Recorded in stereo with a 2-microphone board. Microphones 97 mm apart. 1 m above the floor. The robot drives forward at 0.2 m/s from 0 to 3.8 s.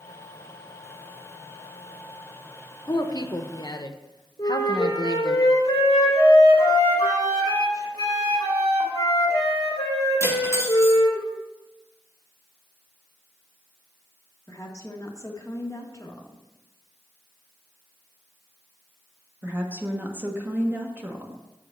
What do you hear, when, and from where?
2.9 s a woman speaking: 45° left (ahead or behind), 0.8 m
4.4 s a flute: 35° left (ahead or behind), 3 m
10.2 s cutlery clinking: 25° right (ahead or behind), 1.2 m
14.5 s a woman speaking: 30° left (ahead or behind), 1.3 m
19.4 s a woman speaking: 20° right (ahead or behind), 1.3 m